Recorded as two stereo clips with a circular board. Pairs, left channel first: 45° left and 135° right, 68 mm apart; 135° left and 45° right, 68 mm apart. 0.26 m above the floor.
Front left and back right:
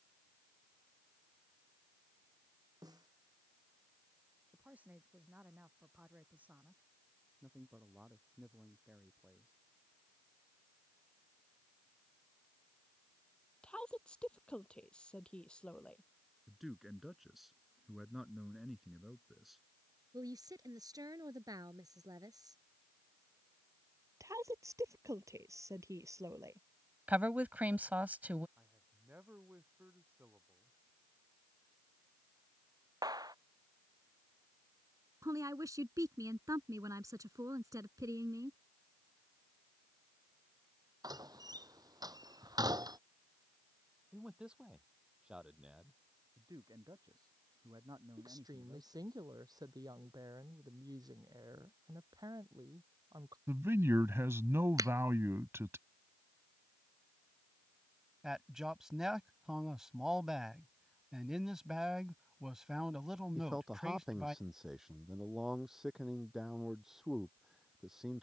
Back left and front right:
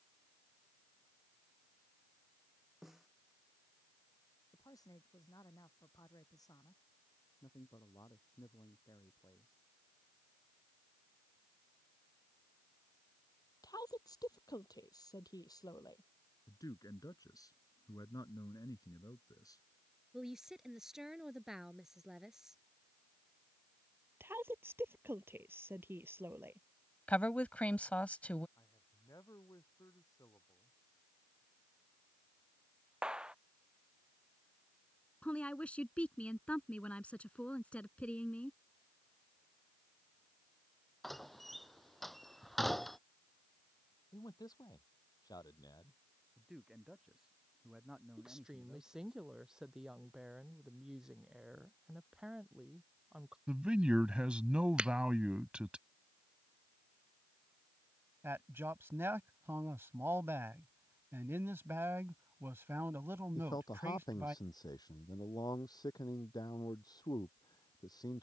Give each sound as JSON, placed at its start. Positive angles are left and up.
{"t": 2.8, "sound": "a snare drum", "azimuth_deg": -130}
{"t": 4.5, "sound": "a man speaking", "azimuth_deg": 160}
{"t": 7.4, "sound": "a man speaking", "azimuth_deg": 155}
{"t": 13.6, "sound": "a woman speaking", "azimuth_deg": 120}
{"t": 16.5, "sound": "a man speaking", "azimuth_deg": 140}
{"t": 20.1, "sound": "a woman speaking", "azimuth_deg": -130}
{"t": 24.2, "sound": "a woman speaking", "azimuth_deg": -100}
{"t": 27.1, "sound": "a woman speaking", "azimuth_deg": -175}
{"t": 28.6, "sound": "a man speaking", "azimuth_deg": 165}
{"t": 33.0, "sound": "a clap", "azimuth_deg": -120}
{"t": 35.2, "sound": "a woman speaking", "azimuth_deg": -155}
{"t": 41.0, "sound": "a door slam", "azimuth_deg": -135}
{"t": 44.1, "sound": "a man speaking", "azimuth_deg": 150}
{"t": 46.4, "sound": "a man speaking", "azimuth_deg": -130}
{"t": 48.2, "sound": "a woman speaking", "azimuth_deg": -125}
{"t": 53.5, "sound": "a man speaking", "azimuth_deg": -110}
{"t": 54.8, "sound": "a finger snap", "azimuth_deg": -120}
{"t": 58.2, "sound": "a man speaking", "azimuth_deg": -60}
{"t": 63.4, "sound": "a man speaking", "azimuth_deg": 140}